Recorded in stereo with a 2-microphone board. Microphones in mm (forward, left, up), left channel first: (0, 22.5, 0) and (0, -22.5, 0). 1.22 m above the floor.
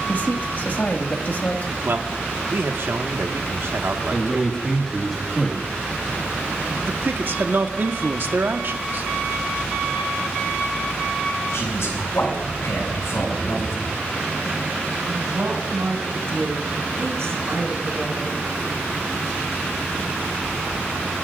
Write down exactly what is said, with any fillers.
Deceit society that dislikes it. Well, we have shown that we can shut out like... And really came to his point. The pickets had not influenced their actions. She is quite prepared to fall in love with you. What might you do inside of the building?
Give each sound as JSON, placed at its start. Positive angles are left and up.
{"t": 0.1, "sound": "a man speaking", "side_deg": 45, "distance_m": 1.8}
{"t": 1.9, "sound": "a man speaking", "side_deg": -60, "distance_m": 1.4}
{"t": 4.1, "sound": "a man speaking", "side_deg": 0, "distance_m": 1.8}
{"t": 6.8, "sound": "a man speaking", "side_deg": -55, "distance_m": 1.0}
{"t": 11.5, "sound": "a man speaking", "side_deg": 85, "distance_m": 6.0}
{"t": 15.0, "sound": "a woman speaking", "side_deg": -85, "distance_m": 7.5}